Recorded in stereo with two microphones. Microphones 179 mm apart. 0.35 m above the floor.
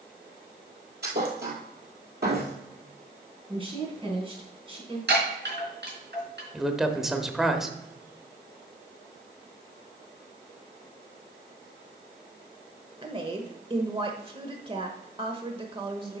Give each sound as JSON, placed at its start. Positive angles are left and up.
{"t": 1.0, "sound": "a thud", "side_deg": -65, "distance_m": 2.5}
{"t": 3.5, "sound": "a woman speaking", "side_deg": -30, "distance_m": 4.0}
{"t": 5.1, "sound": "a chime", "side_deg": -75, "distance_m": 4.0}
{"t": 6.5, "sound": "a man speaking", "side_deg": 0, "distance_m": 0.9}
{"t": 13.0, "sound": "a woman speaking", "side_deg": -30, "distance_m": 1.0}